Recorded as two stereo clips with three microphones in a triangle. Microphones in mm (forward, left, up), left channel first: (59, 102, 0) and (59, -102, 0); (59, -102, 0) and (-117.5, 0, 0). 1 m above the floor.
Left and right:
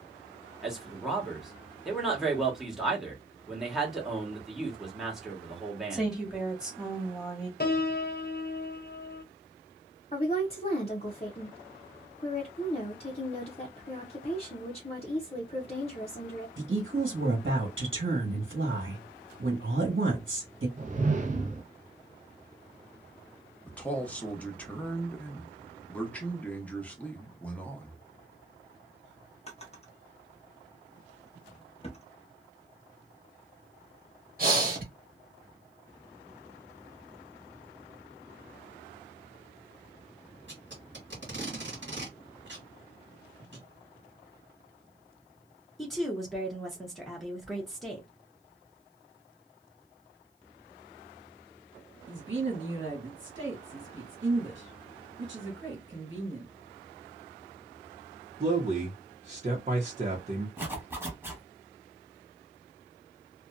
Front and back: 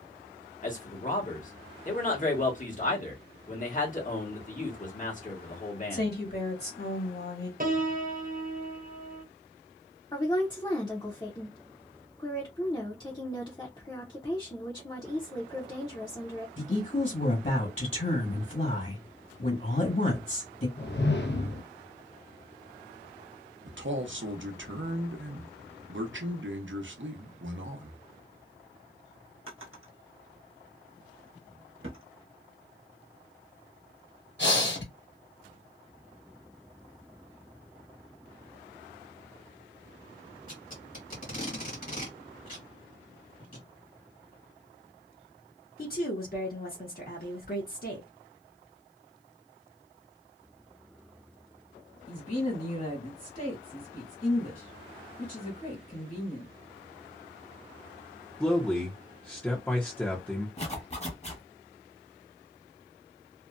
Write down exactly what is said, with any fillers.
As for the robbers, they were not very well pleased either, when they had to own that the youth was master over the whole band. Saint Hubert's own lobby. Are we going to land, Uncle Phaeton? queried Bruno, taking note of that preoccupation which might easily prove dangerous under it. The eagles were about to turn and fly, when all at once it... The tall soldier turned and, lurching dangerously, went on. He too was buried in Westminster Abbey with great state. He's been in the United States. He speaks English, which is a great convenience. Slowly, step by step, they...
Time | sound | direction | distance
0.6 | a man speaking | 5° right | 1.2 m
5.9 | a woman speaking | 5° right | 1.4 m
7.6 | a piano | 115° left | 0.5 m
10.1 | a woman speaking | 35° left | 0.6 m
16.6 | a woman speaking | 70° right | 1.4 m
20.8 | a whoosh | 45° right | 0.7 m
23.6 | a man speaking | 170° left | 0.8 m
29.5 | a drawer | 145° left | 1.0 m
34.4 | breathing | 50° right | 1.3 m
40.5 | tape being pulled | 75° right | 1.5 m
45.8 | a woman speaking | straight ahead | 0.8 m
52.1 | a woman speaking | 75° right | 1.5 m
58.4 | a man speaking | 110° right | 0.8 m
60.6 | a zipper | 20° right | 1.0 m